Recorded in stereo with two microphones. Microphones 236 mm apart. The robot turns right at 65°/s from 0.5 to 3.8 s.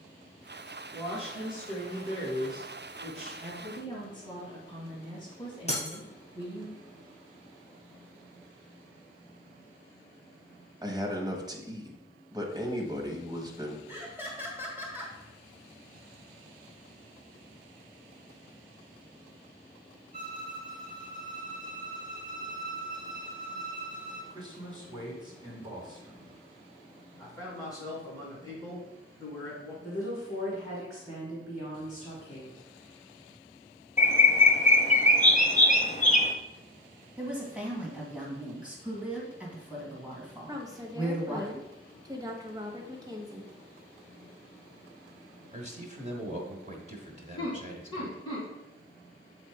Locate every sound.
0.9 s a woman speaking: 175° right, 3.5 m; by 3.3 s 20° right, 3.5 m
3.4 s a woman speaking: centre (ahead or behind), 1.5 m; by 6.7 s 20° left (ahead or behind), 1.5 m
5.7 s breaking glass: 25° left (ahead or behind), 1.7 m
10.8 s a man speaking: 15° right (ahead or behind), 1.1 m
13.9 s laughter: 10° right (ahead or behind), 1.6 m
20.1 s a violin: 25° right (ahead or behind), 1.9 m
24.3 s a man speaking: 20° right (ahead or behind), 2.5 m
27.2 s a man speaking: 15° left (ahead or behind), 2.5 m
29.8 s a woman speaking: 35° left (ahead or behind), 1.6 m
34.0 s a bird: 30° left (ahead or behind), 0.7 m
37.2 s a woman speaking: 5° right (ahead or behind), 2 m
40.5 s a woman speaking: 15° right (ahead or behind), 1.2 m
45.5 s a man speaking: 30° right (ahead or behind), 1.2 m
47.4 s laughter: 20° left (ahead or behind), 1.8 m